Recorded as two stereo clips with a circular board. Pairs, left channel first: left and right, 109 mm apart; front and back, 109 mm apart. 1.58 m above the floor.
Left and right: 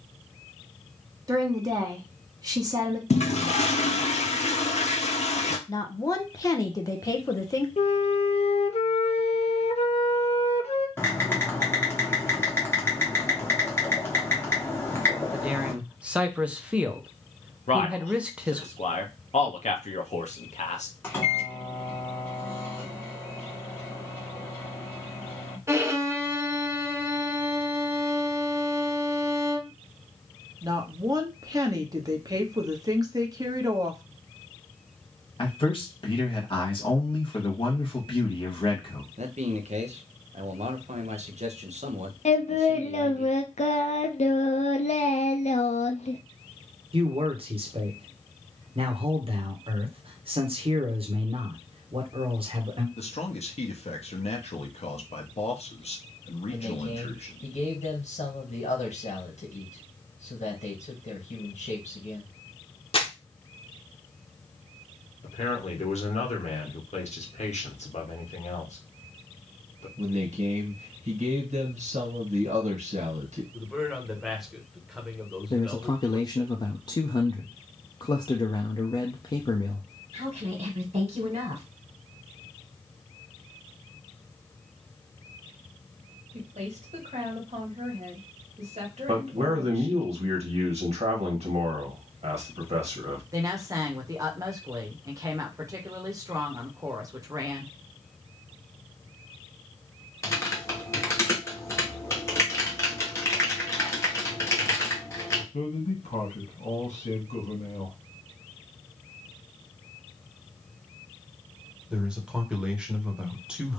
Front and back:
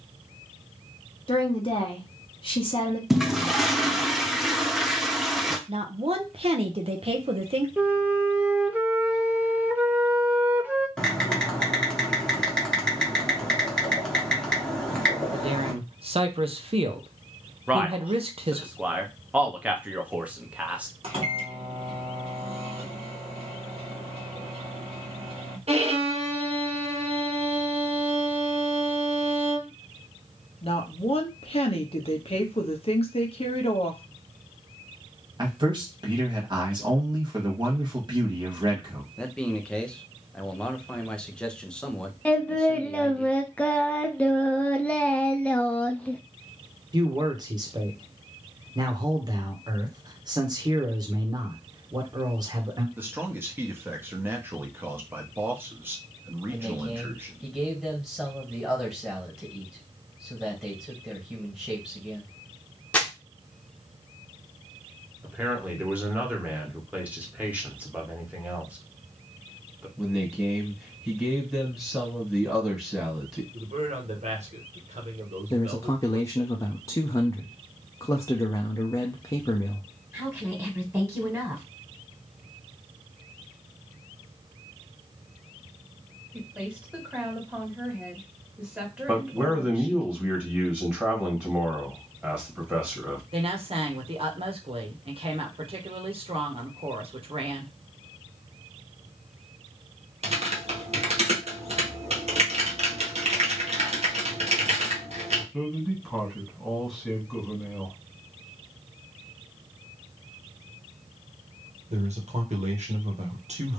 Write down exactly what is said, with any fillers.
During the day, she sat in the... Not one penny did they pay for the thing. Daring Cypress Field, right, who had risked his... Squire, I'll look after your horse and cast. Not one penny did they pay for the things they carried off. At first, Peter had eyes only for the wonderful beauty of Redcoat. That being the case, I will modify my suggestion somewhat. Few words he spake. Now hold thou, earth, since heroes may not, what earls have... The strongest heat effects are naturally caused by bosses and regional intrusion. He gave them some of the other salad to eat, so that they took their human shapes again. Apparently, there was another man who placed his patience above anything else. But when they came, he gave them some of the other salad to... The bird on the basket, the coming of those... There is a population of about two hundred, clustered around a red paper mill. How can I ever thank you enough? He placed the crown upon her head, the scepter... But where are the mules we are to use in traveling tomorrow? Asked the professor of... They now sang with the utmost glee, and came out particularly strong on the chorus, which ran... So they departed, all save Gouvernail. There is a population of about two hundred.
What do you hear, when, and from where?
1.3 s a woman speaking: 35° right, 1.0 m
3.1 s a toilet flushing: 95° left, 0.7 m
5.7 s a woman speaking: 150° left, 0.7 m
7.8 s a flute: 105° left, 0.6 m
11.0 s typing on a keyboard: 70° left, 1.1 m
15.3 s a man speaking: 165° right, 0.7 m
17.7 s a man speaking: 100° left, 0.8 m
21.0 s a microwave: 160° left, 1.4 m
25.7 s a violin: 155° right, 0.7 m
30.6 s a woman speaking: 30° right, 0.9 m
35.4 s a man speaking: 130° left, 1.5 m
39.2 s a man speaking: 80° right, 0.8 m
42.2 s singing: 80° left, 0.6 m
46.9 s a man speaking: 125° right, 1.1 m
53.0 s a man speaking: 110° left, 1.0 m
56.5 s a man speaking: 95° left, 1.6 m
62.9 s crumpling: 75° left, 1.0 m
65.2 s a man speaking: 105° left, 1.3 m
70.0 s a man speaking: 95° right, 1.7 m
73.5 s a man speaking: straight behind, 1.2 m
75.5 s a man speaking: 50° left, 0.5 m
80.1 s a woman speaking: 105° right, 1.7 m
86.3 s a woman speaking: 100° right, 1.7 m
89.1 s a man speaking: 95° right, 1.8 m
93.3 s a woman speaking: 150° right, 1.1 m
100.2 s typing on a keyboard: 155° left, 1.1 m
105.5 s a man speaking: 90° left, 1.8 m
111.9 s a man speaking: 170° right, 1.2 m